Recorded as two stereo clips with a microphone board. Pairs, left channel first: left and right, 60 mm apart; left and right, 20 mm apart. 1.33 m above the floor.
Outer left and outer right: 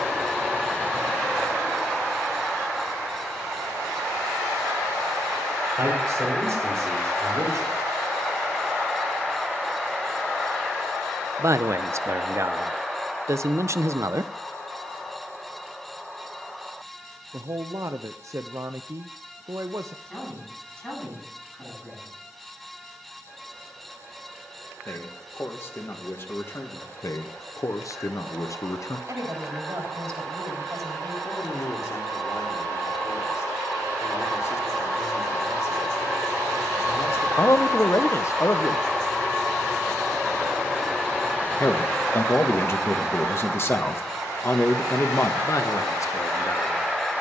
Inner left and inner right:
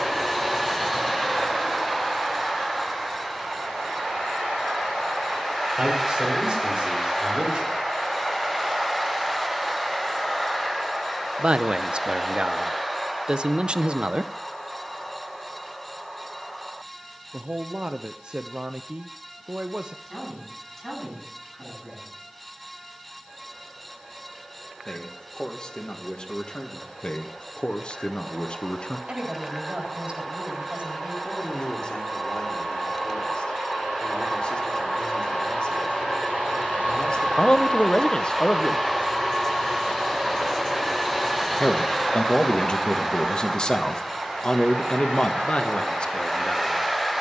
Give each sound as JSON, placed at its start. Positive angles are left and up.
{"t": 5.8, "sound": "a man speaking", "side_deg": -60, "distance_m": 4.0}
{"t": 11.4, "sound": "a man speaking", "side_deg": -55, "distance_m": 0.5}
{"t": 17.3, "sound": "a man speaking", "side_deg": -60, "distance_m": 0.5}
{"t": 20.1, "sound": "a man speaking", "side_deg": 10, "distance_m": 9.0}
{"t": 24.9, "sound": "a man speaking", "side_deg": 45, "distance_m": 1.8}
{"t": 27.0, "sound": "a man speaking", "side_deg": 65, "distance_m": 0.7}
{"t": 29.1, "sound": "a woman speaking", "side_deg": -75, "distance_m": 4.0}
{"t": 31.2, "sound": "a man speaking", "side_deg": 60, "distance_m": 2.5}
{"t": 37.4, "sound": "a man speaking", "side_deg": 50, "distance_m": 0.7}
{"t": 41.6, "sound": "a man speaking", "side_deg": 45, "distance_m": 1.4}
{"t": 45.4, "sound": "a man speaking", "side_deg": 60, "distance_m": 1.4}